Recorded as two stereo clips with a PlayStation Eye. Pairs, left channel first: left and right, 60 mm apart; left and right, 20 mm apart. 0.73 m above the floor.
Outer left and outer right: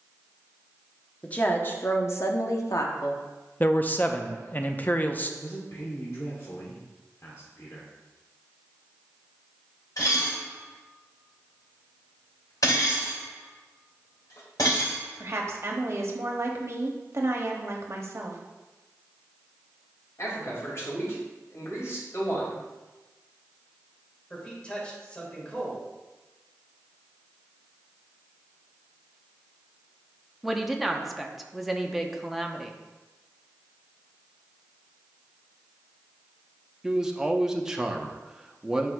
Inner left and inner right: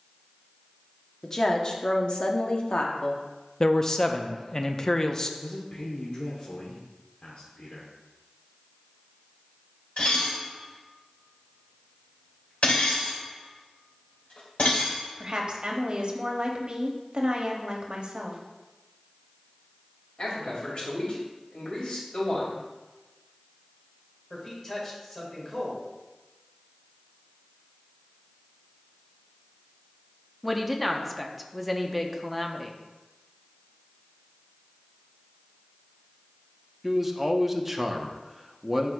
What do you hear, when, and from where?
1.2 s a woman speaking: 25° left (ahead or behind), 1.0 m; by 3.2 s 65° left (ahead or behind), 1.1 m
3.6 s a man speaking: 30° left (ahead or behind), 0.5 m
5.4 s a man speaking: 50° left (ahead or behind), 1.6 m
10.0 s dishes clattering: 75° left (ahead or behind), 1.8 m
15.2 s a woman speaking: 50° right (ahead or behind), 1.1 m
20.2 s a man speaking: 50° left (ahead or behind), 3.5 m
24.3 s a man speaking: 20° left (ahead or behind), 2.5 m
30.4 s a woman speaking: centre (ahead or behind), 0.8 m
36.8 s a man speaking: 10° right (ahead or behind), 0.7 m